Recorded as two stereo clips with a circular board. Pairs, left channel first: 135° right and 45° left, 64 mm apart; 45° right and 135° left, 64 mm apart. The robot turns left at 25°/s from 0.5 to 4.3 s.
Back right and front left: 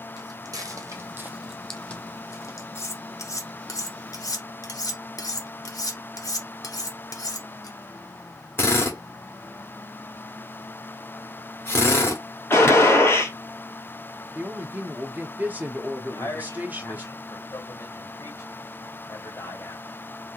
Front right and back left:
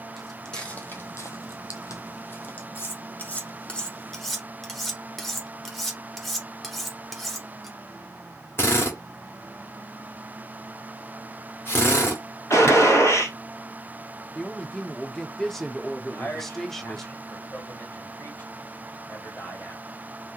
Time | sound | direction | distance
0.2 | footsteps | 40° left | 1.4 m
2.8 | cutlery clinking | 95° right | 1.0 m
8.6 | a drill | 85° right | 2 m
12.5 | a gunshot | 85° right | 1.7 m
14.3 | a man speaking | 35° left | 0.8 m
16.1 | a man speaking | 100° right | 2 m